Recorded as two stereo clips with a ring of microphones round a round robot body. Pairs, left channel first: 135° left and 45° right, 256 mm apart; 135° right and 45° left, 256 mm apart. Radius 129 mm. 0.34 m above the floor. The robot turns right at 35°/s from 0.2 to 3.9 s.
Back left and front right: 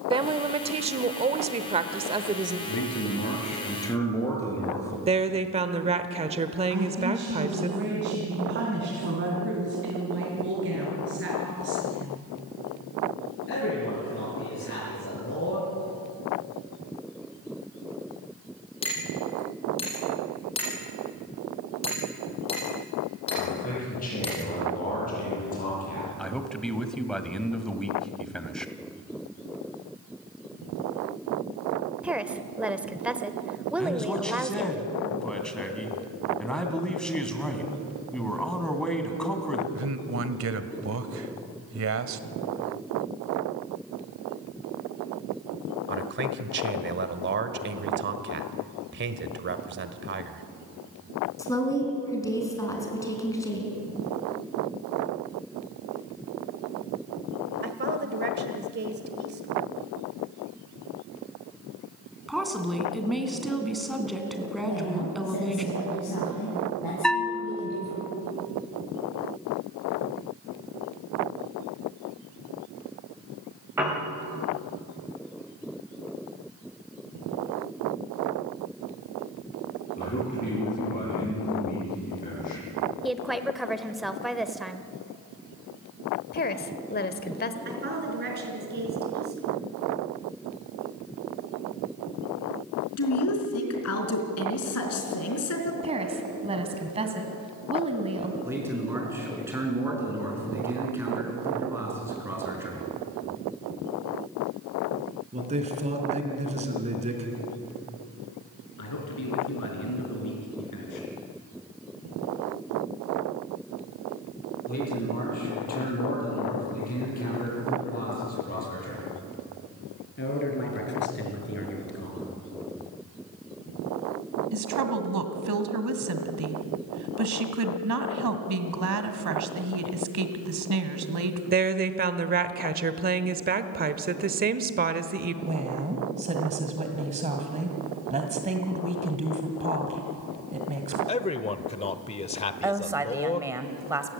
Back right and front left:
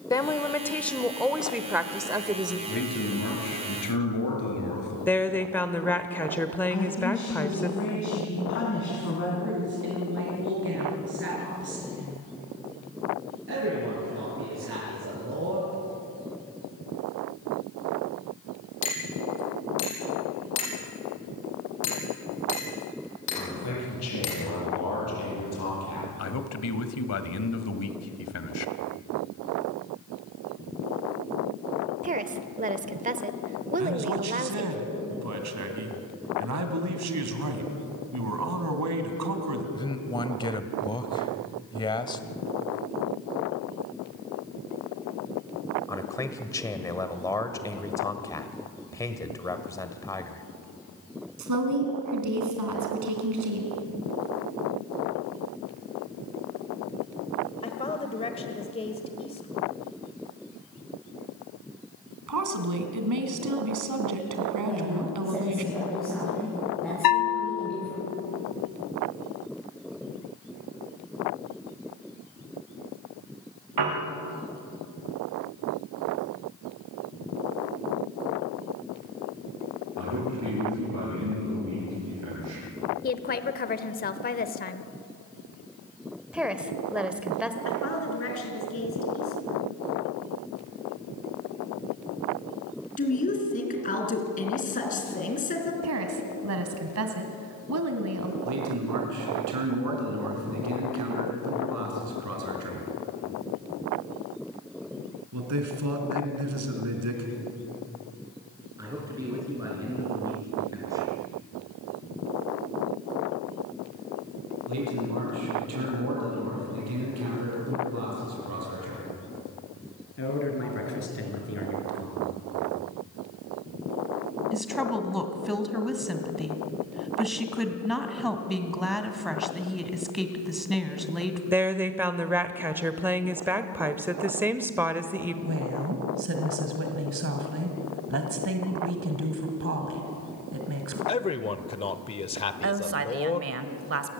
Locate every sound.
0.1 s a woman speaking: 80° right, 1.0 m; by 2.6 s 5° left, 1.0 m
2.7 s a man speaking: 170° left, 5 m; by 5.0 s 145° right, 5 m
5.1 s a woman speaking: 65° right, 0.9 m
6.7 s a man speaking: 90° right, 4.5 m
9.4 s a woman speaking: straight ahead, 6 m
13.5 s a man speaking: 90° left, 7.5 m
18.8 s hammering: 155° right, 6 m
23.3 s a man speaking: 165° right, 9 m
26.2 s a man speaking: 140° right, 1.7 m
32.0 s a woman speaking: 35° left, 1.0 m
33.8 s a man speaking: 50° left, 3 m
39.8 s a man speaking: 65° right, 1.4 m
45.9 s a man speaking: 60° right, 1.6 m
51.4 s a woman speaking: 55° left, 4.5 m
57.6 s a woman speaking: 75° right, 1.5 m
62.3 s a woman speaking: 45° left, 3 m
64.6 s a woman speaking: 135° left, 6 m
67.0 s a bell: 140° right, 1.1 m
73.8 s a piano: 35° left, 9.5 m
80.0 s a man speaking: 75° left, 7 m
83.0 s a woman speaking: 135° right, 0.9 m
86.3 s a woman speaking: 130° left, 1.4 m
87.7 s a woman speaking: 100° right, 5.5 m
93.0 s a woman speaking: 165° left, 4 m
95.8 s a woman speaking: 20° left, 2 m
98.4 s a man speaking: 35° left, 5.5 m
105.3 s a man speaking: 20° left, 3.5 m
108.8 s a man speaking: 125° left, 4.5 m
114.7 s a man speaking: 75° left, 9 m
120.2 s a man speaking: 175° right, 5.5 m
124.5 s a woman speaking: 45° right, 2 m
131.5 s a woman speaking: 30° right, 0.9 m
135.4 s a woman speaking: 15° left, 2 m
141.1 s a man speaking: straight behind, 0.9 m
142.6 s a woman speaking: 30° left, 1.4 m